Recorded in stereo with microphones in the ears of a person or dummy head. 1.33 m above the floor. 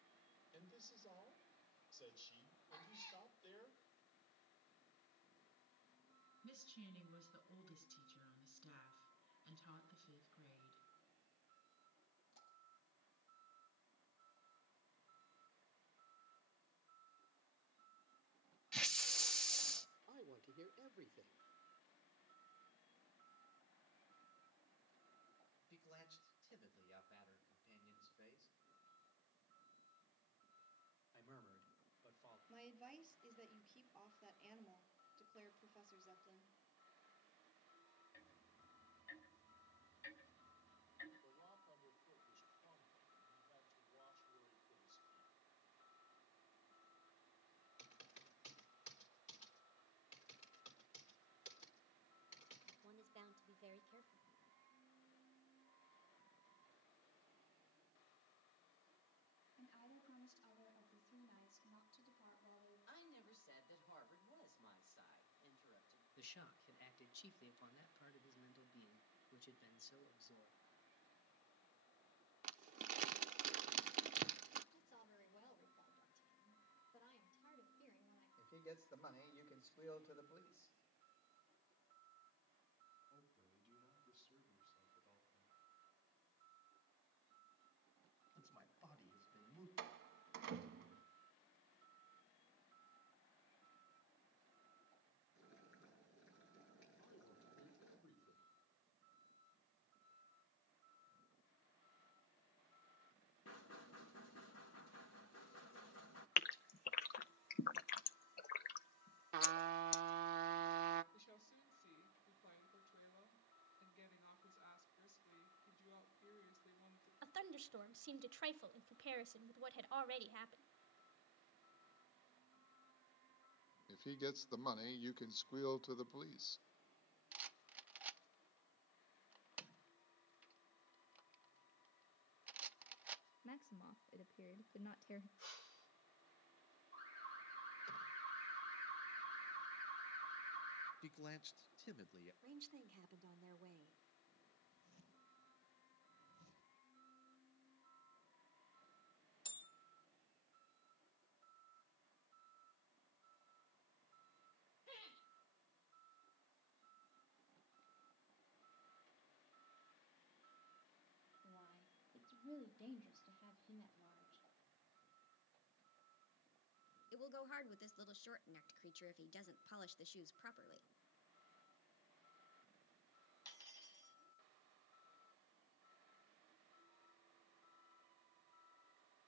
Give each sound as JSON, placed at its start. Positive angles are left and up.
{"t": 0.5, "sound": "a man speaking", "side_deg": 25, "distance_m": 6.0}
{"t": 2.7, "sound": "a cat meowing", "side_deg": 15, "distance_m": 2.5}
{"t": 6.4, "sound": "a woman speaking", "side_deg": 60, "distance_m": 7.0}
{"t": 12.3, "sound": "a pop", "side_deg": 75, "distance_m": 8.0}
{"t": 18.7, "sound": "a hiss", "side_deg": 0, "distance_m": 0.7}
{"t": 20.1, "sound": "a man speaking", "side_deg": -40, "distance_m": 0.8}
{"t": 25.7, "sound": "a man speaking", "side_deg": 65, "distance_m": 6.5}
{"t": 31.1, "sound": "a man speaking", "side_deg": 15, "distance_m": 3.0}
{"t": 32.5, "sound": "a woman speaking", "side_deg": 0, "distance_m": 3.5}
{"t": 38.1, "sound": "ticking", "side_deg": 15, "distance_m": 4.5}
{"t": 41.2, "sound": "a man speaking", "side_deg": 35, "distance_m": 5.5}
{"t": 47.8, "sound": "typing on a keyboard", "side_deg": 40, "distance_m": 3.0}
{"t": 52.8, "sound": "a woman speaking", "side_deg": -30, "distance_m": 1.3}
{"t": 59.6, "sound": "a woman speaking", "side_deg": 60, "distance_m": 8.5}
{"t": 62.9, "sound": "a woman speaking", "side_deg": 70, "distance_m": 5.5}
{"t": 66.2, "sound": "a man speaking", "side_deg": 60, "distance_m": 1.6}
{"t": 72.4, "sound": "crumpling", "side_deg": -35, "distance_m": 0.8}
{"t": 74.7, "sound": "a woman speaking", "side_deg": 50, "distance_m": 4.0}
{"t": 78.4, "sound": "a man speaking", "side_deg": 25, "distance_m": 2.5}
{"t": 83.1, "sound": "a man speaking", "side_deg": 45, "distance_m": 7.0}
{"t": 88.3, "sound": "a man speaking", "side_deg": 15, "distance_m": 7.0}
{"t": 89.8, "sound": "a door slam", "side_deg": -55, "distance_m": 1.1}
{"t": 95.3, "sound": "boiling", "side_deg": 85, "distance_m": 9.0}
{"t": 97.0, "sound": "a man speaking", "side_deg": 85, "distance_m": 5.0}
{"t": 103.5, "sound": "knocking", "side_deg": 85, "distance_m": 2.0}
{"t": 106.4, "sound": "a gasp", "side_deg": 55, "distance_m": 0.6}
{"t": 109.3, "sound": "a trumpet", "side_deg": -55, "distance_m": 0.6}
{"t": 111.1, "sound": "a woman speaking", "side_deg": 65, "distance_m": 4.5}
{"t": 117.2, "sound": "a woman speaking", "side_deg": -60, "distance_m": 0.9}
{"t": 123.9, "sound": "a man speaking", "side_deg": 25, "distance_m": 0.6}
{"t": 127.3, "sound": "a rattle", "side_deg": -10, "distance_m": 0.5}
{"t": 133.4, "sound": "a woman speaking", "side_deg": 45, "distance_m": 0.6}
{"t": 135.4, "sound": "breathing", "side_deg": 75, "distance_m": 4.5}
{"t": 136.9, "sound": "an alarm", "side_deg": 40, "distance_m": 7.5}
{"t": 141.0, "sound": "a man speaking", "side_deg": 55, "distance_m": 0.6}
{"t": 142.4, "sound": "a woman speaking", "side_deg": -50, "distance_m": 0.8}
{"t": 144.6, "sound": "a zipper", "side_deg": 65, "distance_m": 9.5}
{"t": 149.4, "sound": "a bell", "side_deg": 25, "distance_m": 0.9}
{"t": 154.9, "sound": "laughter", "side_deg": 45, "distance_m": 4.0}
{"t": 161.4, "sound": "a woman speaking", "side_deg": 25, "distance_m": 2.0}
{"t": 167.1, "sound": "a woman speaking", "side_deg": 70, "distance_m": 0.7}
{"t": 173.4, "sound": "cutlery clinking", "side_deg": 20, "distance_m": 6.0}